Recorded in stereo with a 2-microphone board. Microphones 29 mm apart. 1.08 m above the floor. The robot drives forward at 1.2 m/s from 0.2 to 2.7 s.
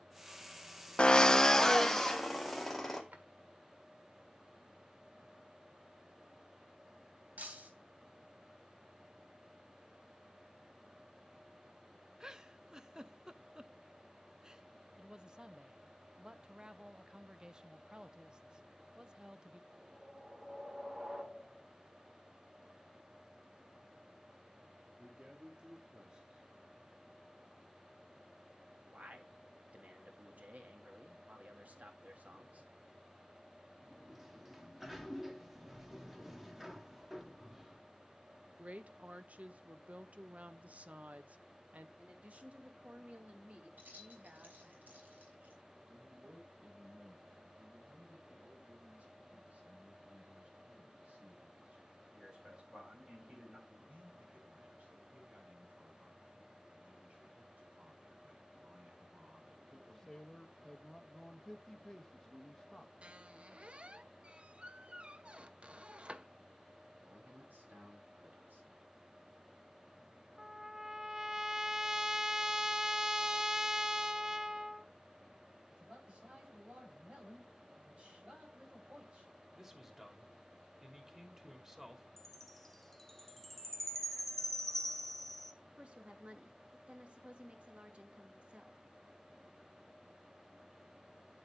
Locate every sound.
1.0 s a drill: 35° left (ahead or behind), 0.5 m; by 3.0 s 5° left (ahead or behind), 2.5 m
3.1 s a drawer: 75° right (ahead or behind), 1.7 m
7.4 s breaking glass: 65° right (ahead or behind), 2 m
12.2 s a giggle: 25° right (ahead or behind), 0.6 m
15.0 s a man speaking: 30° right (ahead or behind), 0.5 m
19.7 s a whoosh: 35° right (ahead or behind), 2.5 m
25.0 s a man speaking: 35° right (ahead or behind), 1.7 m
28.9 s a man speaking: 60° right (ahead or behind), 2.0 m
33.8 s a sliding door: 10° right (ahead or behind), 1.5 m
38.6 s a woman speaking: 60° right (ahead or behind), 0.8 m
42.0 s a woman speaking: 50° right (ahead or behind), 1.5 m
43.8 s keys jangling: 85° right, 5.5 m
45.9 s a man speaking: 45° right (ahead or behind), 7.5 m
52.1 s a man speaking: 30° right (ahead or behind), 7 m
53.7 s a man speaking: 75° right (ahead or behind), 6.5 m
59.7 s a man speaking: 10° left (ahead or behind), 0.7 m
63.0 s a squeak: 40° right (ahead or behind), 0.7 m
67.0 s a man speaking: 80° right, 7.5 m
70.4 s a trumpet: 20° right (ahead or behind), 0.6 m
75.7 s a man speaking: 45° right (ahead or behind), 7.5 m
79.5 s a man speaking: 20° right (ahead or behind), 3 m
82.2 s a chime: 10° left (ahead or behind), 1.7 m
85.8 s a woman speaking: 45° right (ahead or behind), 1.8 m